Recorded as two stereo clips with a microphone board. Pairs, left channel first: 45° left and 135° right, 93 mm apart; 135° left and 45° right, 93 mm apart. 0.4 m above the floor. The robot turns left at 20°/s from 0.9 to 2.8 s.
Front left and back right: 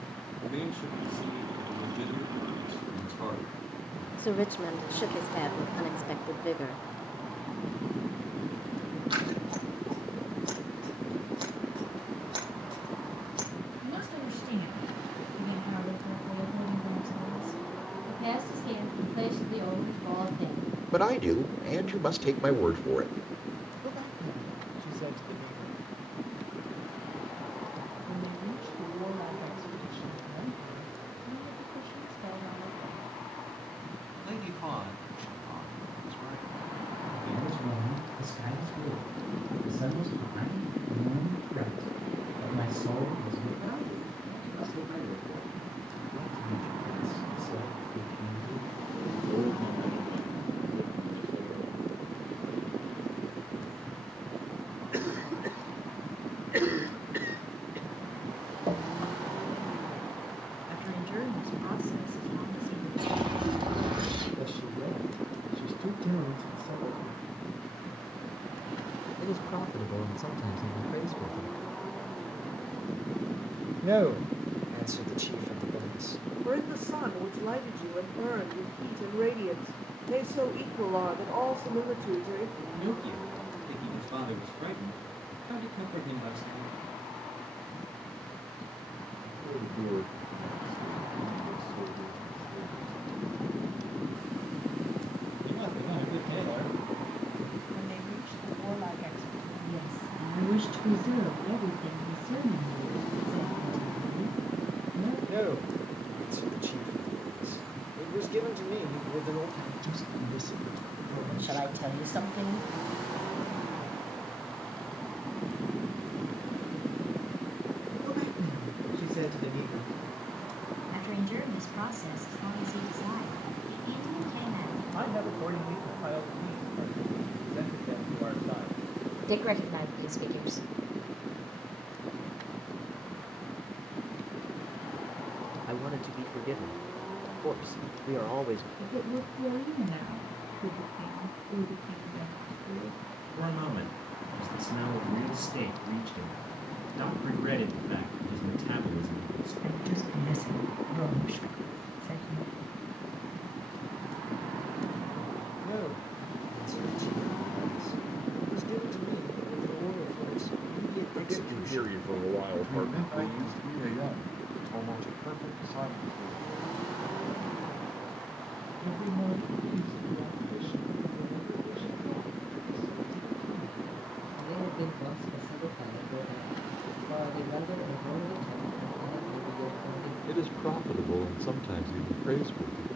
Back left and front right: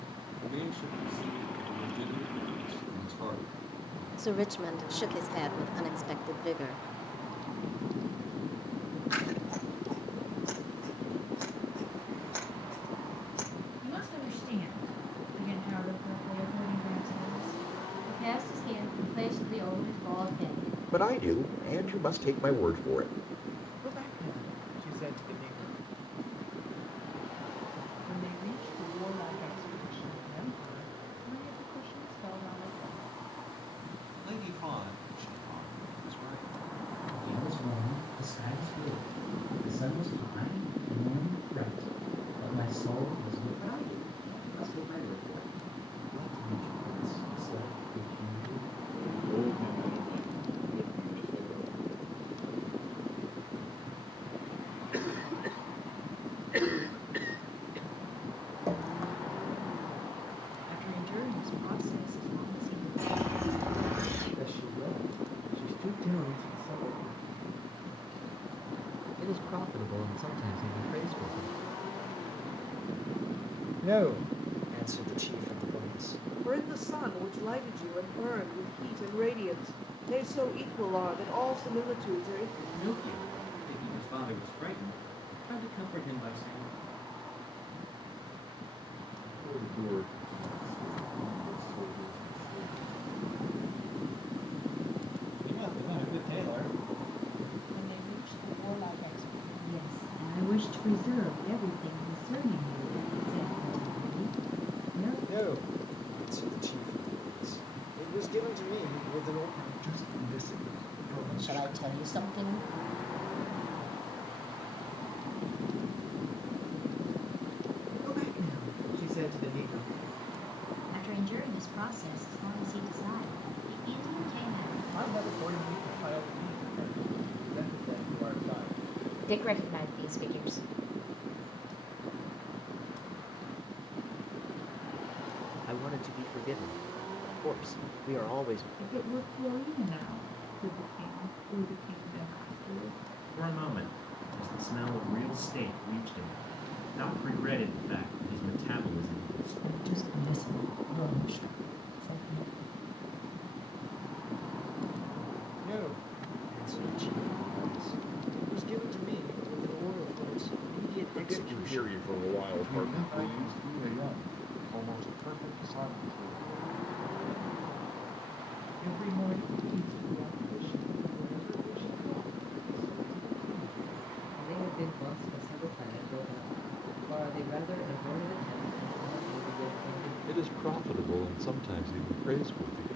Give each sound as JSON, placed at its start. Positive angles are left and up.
{"t": 0.4, "sound": "a man speaking", "azimuth_deg": -35, "distance_m": 3.5}
{"t": 4.2, "sound": "a woman speaking", "azimuth_deg": 40, "distance_m": 0.7}
{"t": 9.1, "sound": "scissors", "azimuth_deg": -110, "distance_m": 7.5}
{"t": 13.8, "sound": "a woman speaking", "azimuth_deg": -120, "distance_m": 9.0}
{"t": 18.1, "sound": "a woman speaking", "azimuth_deg": -125, "distance_m": 3.0}
{"t": 20.9, "sound": "a man speaking", "azimuth_deg": 135, "distance_m": 1.3}
{"t": 23.8, "sound": "a man speaking", "azimuth_deg": -115, "distance_m": 1.9}
{"t": 28.1, "sound": "a woman speaking", "azimuth_deg": -150, "distance_m": 3.0}
{"t": 34.2, "sound": "a man speaking", "azimuth_deg": -60, "distance_m": 3.0}
{"t": 37.1, "sound": "a man speaking", "azimuth_deg": -175, "distance_m": 5.5}
{"t": 43.6, "sound": "a man speaking", "azimuth_deg": -170, "distance_m": 4.0}
{"t": 46.1, "sound": "a man speaking", "azimuth_deg": -80, "distance_m": 2.5}
{"t": 49.1, "sound": "a man speaking", "azimuth_deg": -110, "distance_m": 8.0}
{"t": 54.9, "sound": "a cough", "azimuth_deg": -95, "distance_m": 1.2}
{"t": 58.7, "sound": "dripping", "azimuth_deg": -100, "distance_m": 3.5}
{"t": 60.7, "sound": "a woman speaking", "azimuth_deg": -70, "distance_m": 3.5}
{"t": 63.0, "sound": "a whoosh", "azimuth_deg": -105, "distance_m": 3.0}
{"t": 64.4, "sound": "a man speaking", "azimuth_deg": -115, "distance_m": 5.0}
{"t": 69.2, "sound": "a man speaking", "azimuth_deg": 25, "distance_m": 1.5}
{"t": 73.8, "sound": "a man speaking", "azimuth_deg": -90, "distance_m": 1.8}
{"t": 76.4, "sound": "a woman speaking", "azimuth_deg": -125, "distance_m": 1.4}
{"t": 82.6, "sound": "a man speaking", "azimuth_deg": -155, "distance_m": 6.5}
{"t": 89.2, "sound": "a man speaking", "azimuth_deg": -105, "distance_m": 7.5}
{"t": 95.4, "sound": "a man speaking", "azimuth_deg": -95, "distance_m": 9.5}
{"t": 97.7, "sound": "a woman speaking", "azimuth_deg": 155, "distance_m": 3.0}
{"t": 99.6, "sound": "a woman speaking", "azimuth_deg": -150, "distance_m": 5.0}
{"t": 105.3, "sound": "a man speaking", "azimuth_deg": 170, "distance_m": 1.7}
{"t": 109.6, "sound": "a woman speaking", "azimuth_deg": -105, "distance_m": 2.5}
{"t": 111.3, "sound": "a woman speaking", "azimuth_deg": -70, "distance_m": 1.8}
{"t": 118.0, "sound": "a man speaking", "azimuth_deg": -105, "distance_m": 5.5}
{"t": 120.9, "sound": "a woman speaking", "azimuth_deg": -80, "distance_m": 4.5}
{"t": 124.9, "sound": "a man speaking", "azimuth_deg": -80, "distance_m": 1.5}
{"t": 129.3, "sound": "a woman speaking", "azimuth_deg": -170, "distance_m": 1.9}
{"t": 135.7, "sound": "a man speaking", "azimuth_deg": -160, "distance_m": 1.0}
{"t": 138.8, "sound": "a woman speaking", "azimuth_deg": -145, "distance_m": 5.5}
{"t": 143.4, "sound": "a man speaking", "azimuth_deg": -155, "distance_m": 5.0}
{"t": 149.6, "sound": "a woman speaking", "azimuth_deg": 155, "distance_m": 3.0}
{"t": 155.6, "sound": "a man speaking", "azimuth_deg": 25, "distance_m": 1.5}
{"t": 161.2, "sound": "a man speaking", "azimuth_deg": -165, "distance_m": 0.9}
{"t": 162.5, "sound": "a man speaking", "azimuth_deg": -65, "distance_m": 2.5}
{"t": 168.8, "sound": "a woman speaking", "azimuth_deg": -115, "distance_m": 6.5}
{"t": 174.4, "sound": "a man speaking", "azimuth_deg": -120, "distance_m": 6.0}
{"t": 180.3, "sound": "a man speaking", "azimuth_deg": 75, "distance_m": 0.9}